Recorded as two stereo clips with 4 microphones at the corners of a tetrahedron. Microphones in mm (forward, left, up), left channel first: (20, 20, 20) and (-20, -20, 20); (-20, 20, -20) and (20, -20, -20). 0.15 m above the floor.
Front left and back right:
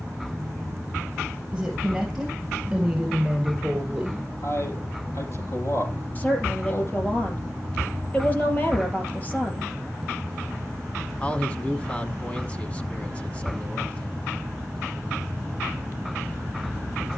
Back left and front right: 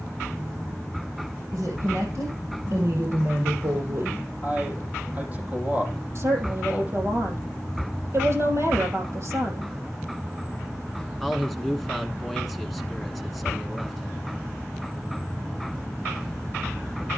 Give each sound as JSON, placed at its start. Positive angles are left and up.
{"t": 1.5, "sound": "a woman speaking", "azimuth_deg": -45, "distance_m": 3.5}
{"t": 4.4, "sound": "a man speaking", "azimuth_deg": 15, "distance_m": 5.0}
{"t": 6.2, "sound": "a woman speaking", "azimuth_deg": -15, "distance_m": 4.0}
{"t": 11.2, "sound": "a man speaking", "azimuth_deg": 50, "distance_m": 1.2}